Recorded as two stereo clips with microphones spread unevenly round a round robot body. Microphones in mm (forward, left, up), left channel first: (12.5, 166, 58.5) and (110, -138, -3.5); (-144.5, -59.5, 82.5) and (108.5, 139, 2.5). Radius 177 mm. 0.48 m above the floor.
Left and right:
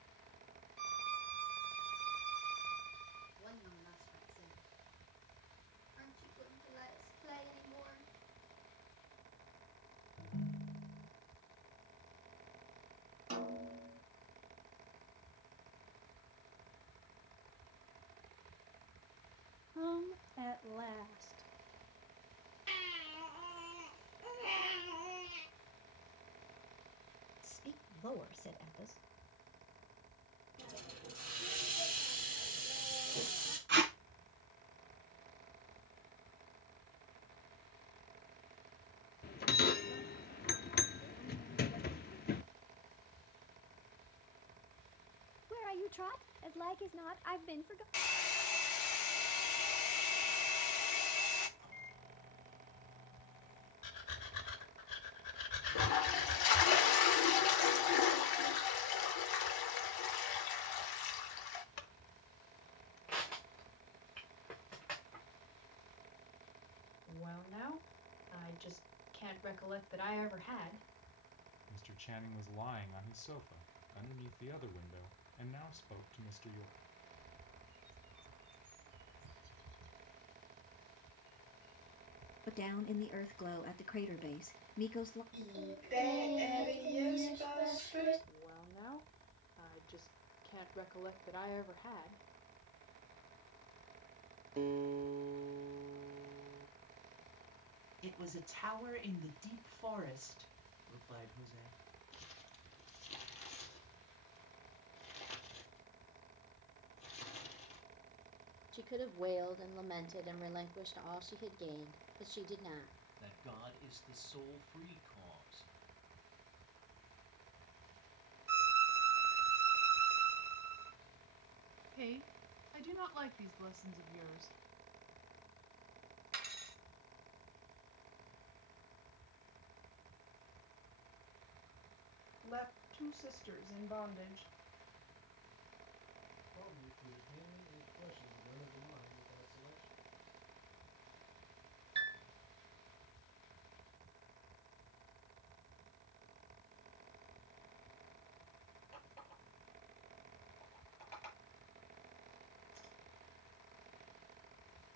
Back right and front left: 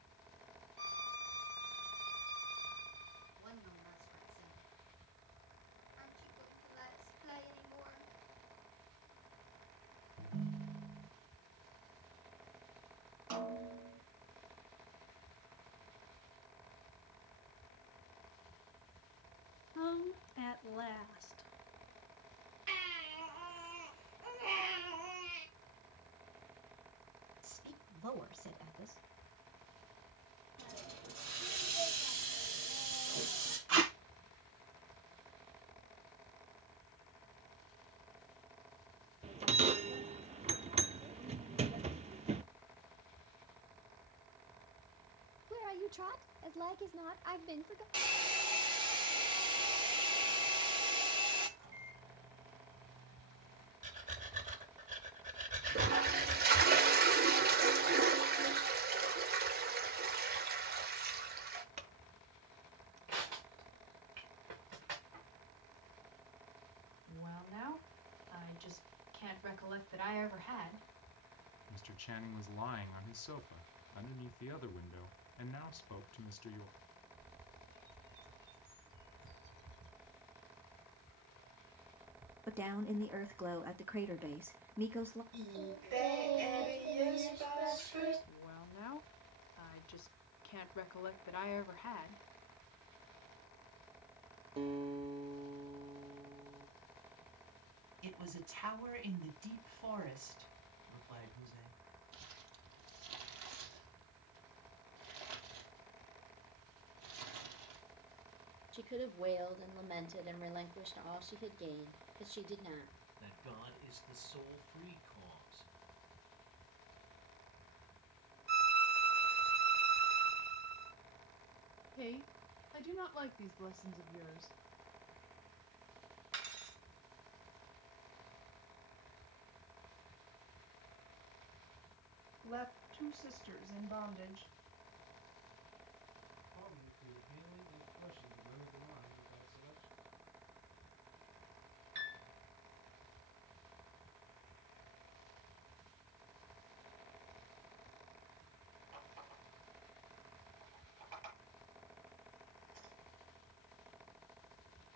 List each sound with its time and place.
0.8 s a violin: 20° left, 5.5 m
3.4 s a woman speaking: 30° left, 4.5 m
10.2 s a ringtone: 65° left, 2.5 m
13.3 s a snare drum: straight ahead, 4 m
19.8 s a woman speaking: 115° right, 0.9 m
22.7 s a baby crying: straight ahead, 5 m
27.4 s a woman speaking: 35° left, 1.9 m
30.6 s a hiss: 5° right, 4 m
33.7 s tape being pulled: 15° right, 2 m
39.2 s a bell: 50° left, 0.5 m
45.5 s a woman speaking: 10° left, 0.8 m
47.9 s a hair dryer: 95° left, 1.2 m
51.6 s a microwave: 10° right, 3 m
53.8 s breathing: 90° left, 2 m
55.6 s a toilet flushing: 90° left, 0.9 m
61.8 s a clunk: 105° left, 1.4 m
63.1 s crushing: 20° left, 7 m
67.1 s a woman speaking: 35° left, 4 m
71.7 s a man speaking: straight behind, 1.2 m
77.2 s a bird: 40° right, 1.3 m
82.5 s a woman speaking: 60° left, 1.3 m
85.3 s singing: 5° right, 5 m
88.3 s a woman speaking: 165° right, 0.9 m
94.6 s a guitar: 20° right, 1.1 m
98.0 s a man speaking: 5° left, 6 m
102.1 s crumpling: 40° left, 3 m
108.7 s a woman speaking: 10° right, 1.6 m
113.2 s a man speaking: straight ahead, 3.5 m
118.5 s a violin: straight ahead, 0.9 m
122.0 s a woman speaking: 60° right, 1.7 m
126.3 s cutlery clinking: 15° right, 1.5 m
132.4 s a woman speaking: 25° left, 2 m
136.6 s a man speaking: 30° left, 4.5 m
141.9 s a piano: straight ahead, 6.5 m
148.9 s a running tap: 25° left, 7.5 m